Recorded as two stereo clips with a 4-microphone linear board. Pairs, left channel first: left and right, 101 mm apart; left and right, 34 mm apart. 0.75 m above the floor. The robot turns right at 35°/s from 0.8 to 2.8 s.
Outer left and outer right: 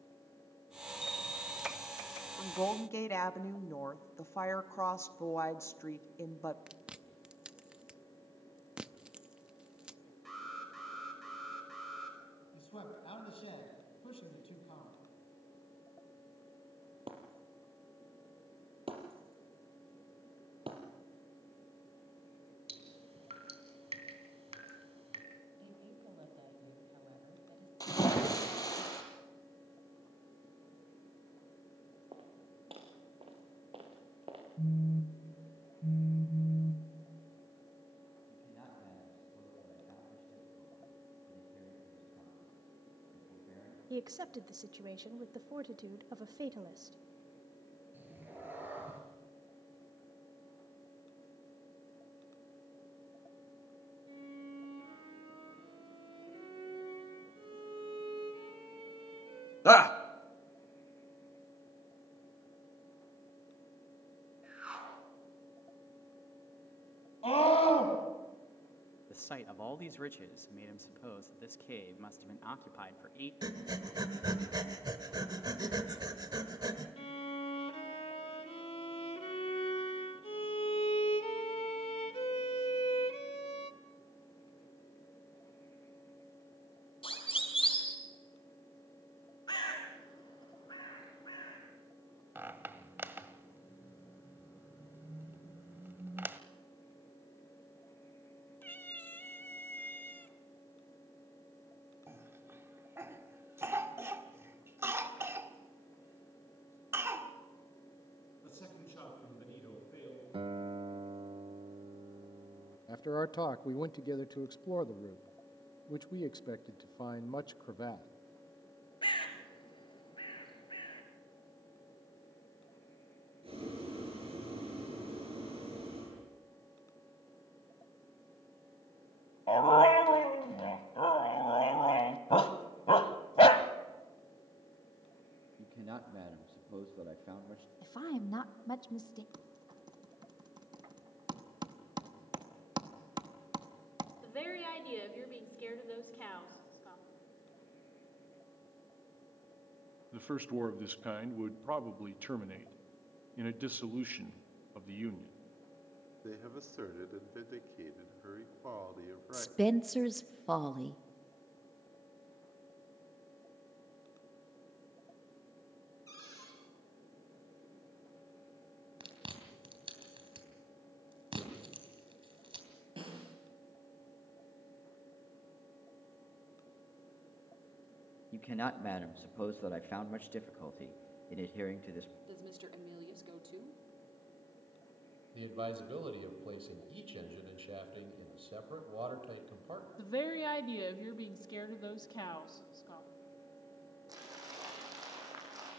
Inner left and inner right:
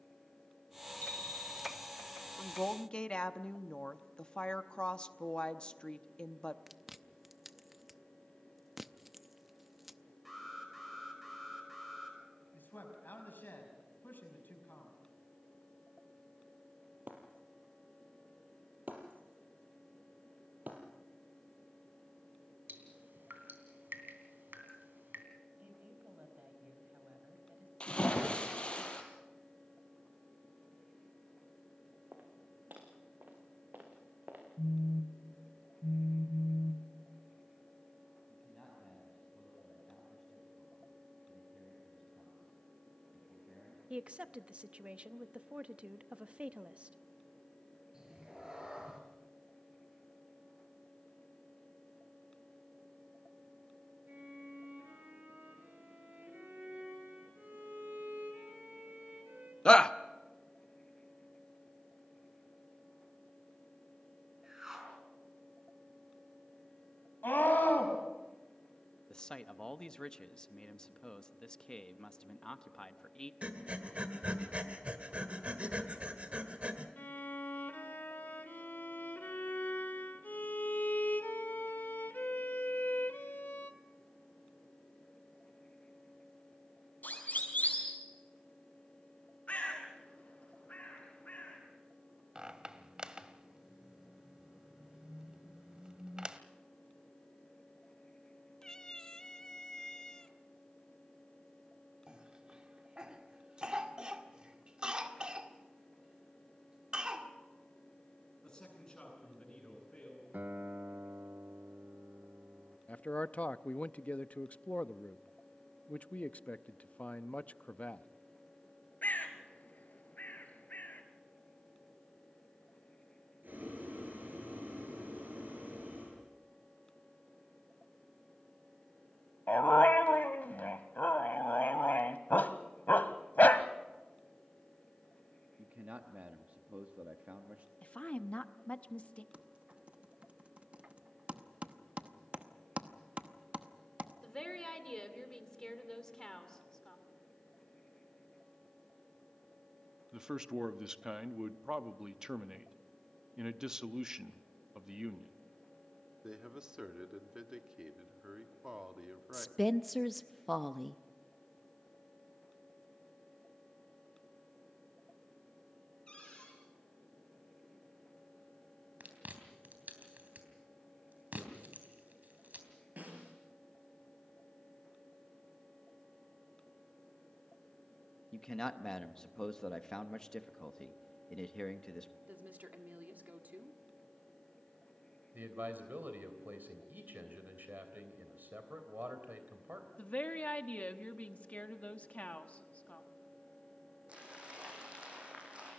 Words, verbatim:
From Golden Gate Avenue north, the fire crossed the wide street in but and swept out of the shed, pushing the two cars. He accepted the situation with the fortitude of a fatalist. Ah! The sight of all these riches made him suppose that this cave must have been occupied for eight... After our talk, we went together to explore the route, which we expected to find much cravat. You cannot, madam, suppose that I found much... If I am not much mistaken... The very idea of your being scared of those cows, Scott. The first war of this kind would probably terminate in a dissolution of the Union. They have asserted and vindicated her equality of rights. Spencer's Folly. You cannot, madam, suppose that I found much difficulty in adhering to this. Does Mister Emilius go too? The advisability of placing each engine and shafting in a separate watertight compartment. The very idea of your being scared of those cows, Scott.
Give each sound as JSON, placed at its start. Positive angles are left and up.
{"t": 1.0, "sound": "a bicycle bell", "azimuth_deg": 115, "distance_m": 6.0}
{"t": 2.4, "sound": "a woman speaking", "side_deg": 15, "distance_m": 0.8}
{"t": 6.7, "sound": "chewing", "side_deg": -10, "distance_m": 0.6}
{"t": 10.2, "sound": "an alarm", "side_deg": 0, "distance_m": 5.5}
{"t": 12.5, "sound": "a man speaking", "side_deg": 70, "distance_m": 5.5}
{"t": 17.1, "sound": "breaking glass", "side_deg": -65, "distance_m": 3.0}
{"t": 22.7, "sound": "dripping", "side_deg": -85, "distance_m": 3.0}
{"t": 25.6, "sound": "a woman speaking", "side_deg": -55, "distance_m": 4.5}
{"t": 27.8, "sound": "a splash", "side_deg": 40, "distance_m": 4.0}
{"t": 32.1, "sound": "footsteps", "side_deg": -70, "distance_m": 3.5}
{"t": 34.6, "sound": "a phone buzzing", "side_deg": 25, "distance_m": 1.0}
{"t": 38.3, "sound": "a man speaking", "side_deg": 15, "distance_m": 5.5}
{"t": 43.9, "sound": "a woman speaking", "side_deg": -40, "distance_m": 0.8}
{"t": 47.9, "sound": "a cat meowing", "side_deg": -20, "distance_m": 4.5}
{"t": 54.1, "sound": "a violin", "side_deg": -60, "distance_m": 4.5}
{"t": 59.6, "sound": "a shout", "side_deg": 25, "distance_m": 0.5}
{"t": 64.4, "sound": "a whoosh", "side_deg": -10, "distance_m": 5.0}
{"t": 67.2, "sound": "a scream", "side_deg": 80, "distance_m": 5.5}
{"t": 69.1, "sound": "a man speaking", "side_deg": 20, "distance_m": 0.7}
{"t": 73.4, "sound": "breathing", "side_deg": -45, "distance_m": 1.7}
{"t": 77.0, "sound": "a violin", "side_deg": 80, "distance_m": 1.3}
{"t": 87.0, "sound": "a siren", "side_deg": 60, "distance_m": 6.0}
{"t": 89.5, "sound": "a bird", "side_deg": 45, "distance_m": 8.0}
{"t": 92.3, "sound": "a squeak", "side_deg": -20, "distance_m": 1.1}
{"t": 98.6, "sound": "a cat meowing", "side_deg": 20, "distance_m": 0.9}
{"t": 102.1, "sound": "a cough", "side_deg": -25, "distance_m": 1.9}
{"t": 108.4, "sound": "a man speaking", "side_deg": 25, "distance_m": 10.0}
{"t": 110.3, "sound": "a guitar", "side_deg": -60, "distance_m": 0.5}
{"t": 112.9, "sound": "a man speaking", "side_deg": 45, "distance_m": 0.5}
{"t": 119.0, "sound": "a bird", "side_deg": 55, "distance_m": 2.0}
{"t": 123.4, "sound": "boiling", "side_deg": -70, "distance_m": 9.0}
{"t": 129.5, "sound": "a dog barking", "side_deg": 70, "distance_m": 1.1}
{"t": 135.6, "sound": "a man speaking", "side_deg": -50, "distance_m": 0.9}
{"t": 137.8, "sound": "a woman speaking", "side_deg": 40, "distance_m": 0.8}
{"t": 139.3, "sound": "typing on a keyboard", "side_deg": -45, "distance_m": 0.9}
{"t": 144.2, "sound": "a woman speaking", "side_deg": 15, "distance_m": 2.5}
{"t": 150.1, "sound": "a man speaking", "side_deg": -15, "distance_m": 0.8}
{"t": 156.2, "sound": "a man speaking", "side_deg": -25, "distance_m": 1.4}
{"t": 159.3, "sound": "a woman speaking", "side_deg": 0, "distance_m": 0.5}
{"t": 166.1, "sound": "a cupboard door", "side_deg": 30, "distance_m": 7.5}
{"t": 169.0, "sound": "chewing", "side_deg": -60, "distance_m": 3.0}
{"t": 173.0, "sound": "a snare drum", "side_deg": -60, "distance_m": 6.0}
{"t": 178.3, "sound": "a man speaking", "side_deg": 20, "distance_m": 1.0}
{"t": 182.3, "sound": "a woman speaking", "side_deg": -55, "distance_m": 1.6}
{"t": 185.3, "sound": "a man speaking", "side_deg": -70, "distance_m": 3.0}
{"t": 190.0, "sound": "a woman speaking", "side_deg": 45, "distance_m": 1.4}
{"t": 194.1, "sound": "crumpling", "side_deg": -40, "distance_m": 7.0}